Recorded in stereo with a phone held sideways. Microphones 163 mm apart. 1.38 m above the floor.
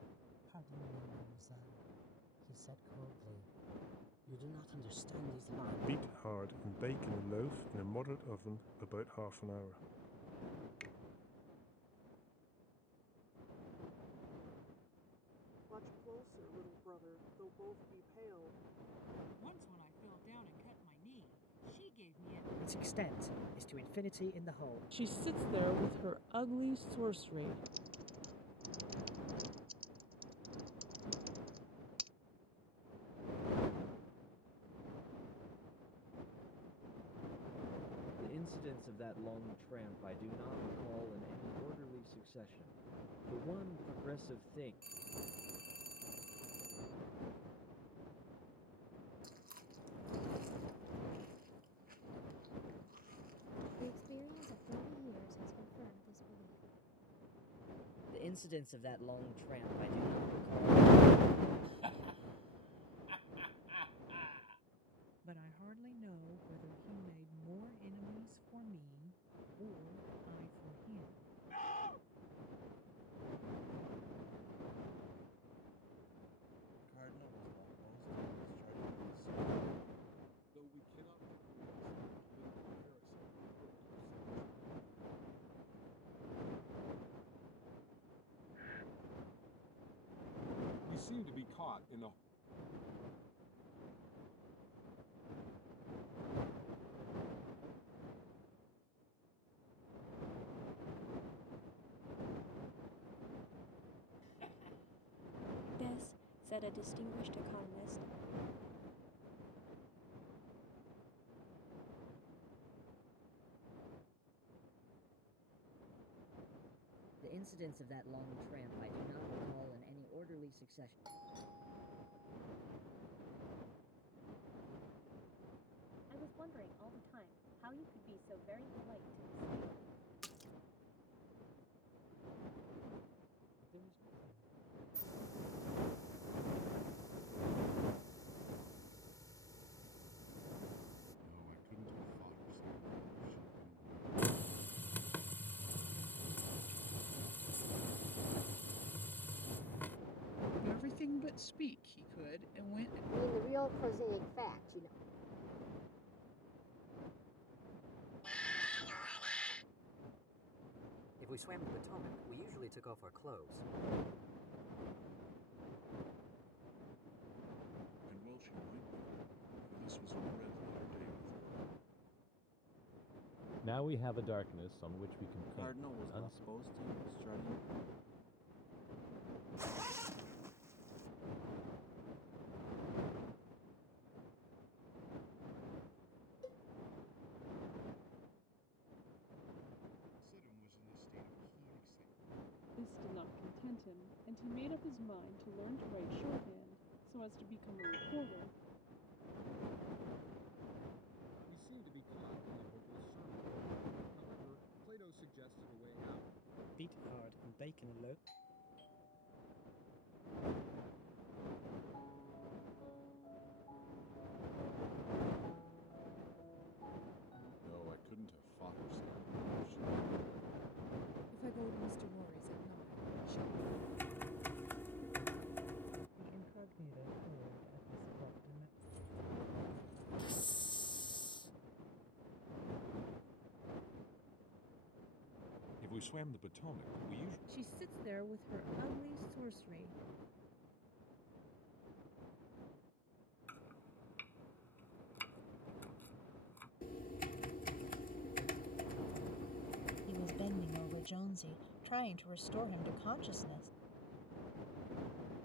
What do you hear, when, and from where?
0.5 s a woman speaking: 20° right (ahead or behind); by 5.8 s 40° right (ahead or behind)
5.9 s a man speaking: 15° left (ahead or behind)
10.8 s a finger snap: 5° left (ahead or behind)
15.7 s a woman speaking: 20° right (ahead or behind)
19.4 s a woman speaking: 45° left (ahead or behind)
22.6 s a man speaking: 80° left
24.9 s a woman speaking: 35° right (ahead or behind)
27.6 s typing on a keyboard: 35° right (ahead or behind)
38.2 s a man speaking: 10° left (ahead or behind)
44.8 s a phone ringing: 75° right (ahead or behind)
49.2 s chewing: 60° right (ahead or behind)
53.8 s a woman speaking: 20° left (ahead or behind)
58.1 s a man speaking: 55° left (ahead or behind)
61.6 s laughter: 35° right (ahead or behind)
65.2 s a woman speaking: 60° right (ahead or behind)
71.5 s a scream: 60° left (ahead or behind)
76.8 s a man speaking: 65° left (ahead or behind)
80.5 s a man speaking: 35° right (ahead or behind)
88.5 s breathing: 70° right (ahead or behind)
90.8 s a man speaking: 35° left (ahead or behind)
104.2 s laughter: 50° left (ahead or behind)
105.8 s a woman speaking: 45° left (ahead or behind)
117.2 s a man speaking: 70° right (ahead or behind)
121.0 s a doorbell: 25° right (ahead or behind)
126.1 s a woman speaking: 15° right (ahead or behind)
130.2 s a splash: centre (ahead or behind)
133.6 s a man speaking: 45° right (ahead or behind)
134.9 s a hiss: 20° left (ahead or behind)
141.2 s a man speaking: 60° right (ahead or behind)
144.2 s a running tap: 10° left (ahead or behind)
150.6 s a woman speaking: 70° left (ahead or behind)
153.1 s a woman speaking: 20° left (ahead or behind)
158.2 s a shout: 5° left (ahead or behind)
161.2 s a man speaking: 20° right (ahead or behind)
168.1 s a man speaking: 75° right (ahead or behind)
173.6 s a man speaking: 25° left (ahead or behind)
175.4 s a man speaking: 30° left (ahead or behind)
179.6 s a zipper: 15° right (ahead or behind)
186.4 s a cowbell: 25° left (ahead or behind)
190.2 s a man speaking: 65° right (ahead or behind)
192.8 s a woman speaking: 45° left (ahead or behind)
197.8 s a piano: 65° right (ahead or behind)
201.5 s a man speaking: 30° right (ahead or behind)
206.8 s a man speaking: 50° left (ahead or behind)
208.3 s a doorbell: 70° left (ahead or behind)
211.9 s a piano: 30° left (ahead or behind)
217.7 s a man speaking: 40° left (ahead or behind)
221.3 s a woman speaking: 75° left (ahead or behind)
223.6 s typing on a keyboard: 15° left (ahead or behind)
226.2 s a woman speaking: 60° right (ahead or behind)
228.8 s keys jangling: 80° left
230.2 s a hiss: 30° left (ahead or behind)
235.8 s a man speaking: 50° left (ahead or behind)
237.5 s a woman speaking: 65° right (ahead or behind)
243.5 s chopping: 10° left (ahead or behind)
246.8 s typing on a keyboard: 60° left (ahead or behind)
250.1 s a woman speaking: 35° left (ahead or behind)